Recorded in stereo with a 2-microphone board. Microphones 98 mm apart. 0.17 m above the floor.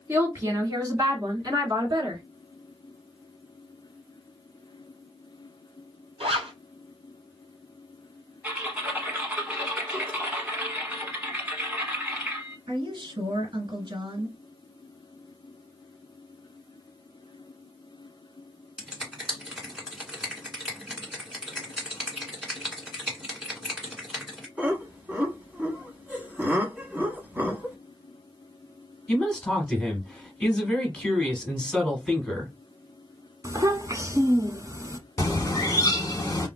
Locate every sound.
0.1 s a woman speaking: 25° right (ahead or behind), 1.3 m; by 2.2 s 50° right (ahead or behind), 2.0 m
6.2 s a zipper: 75° right (ahead or behind), 1.5 m
8.4 s typing on a keyboard: 15° right (ahead or behind), 0.8 m
12.7 s a woman speaking: 50° right (ahead or behind), 2 m
18.8 s a finger snap: 10° right (ahead or behind), 1.5 m
24.6 s laughter: 15° right (ahead or behind), 1.0 m
29.1 s a man speaking: 10° left (ahead or behind), 1.1 m
33.4 s a child speaking: 35° right (ahead or behind), 0.7 m
35.2 s a bird: 35° left (ahead or behind), 0.6 m